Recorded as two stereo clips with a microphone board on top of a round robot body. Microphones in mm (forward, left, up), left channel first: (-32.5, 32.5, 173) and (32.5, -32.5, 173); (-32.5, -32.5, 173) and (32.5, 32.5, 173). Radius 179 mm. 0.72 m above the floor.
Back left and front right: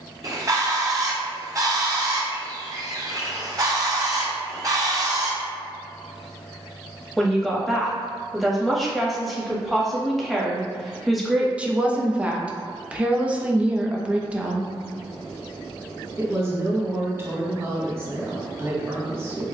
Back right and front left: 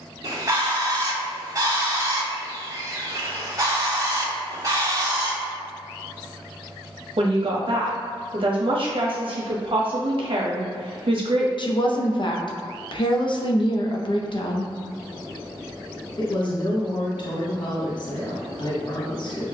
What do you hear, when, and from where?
0.2 s a bird: straight ahead, 1.7 m
7.2 s a woman speaking: 45° left, 1.4 m
11.6 s a woman speaking: 120° right, 0.9 m
16.2 s a woman speaking: 105° right, 1.1 m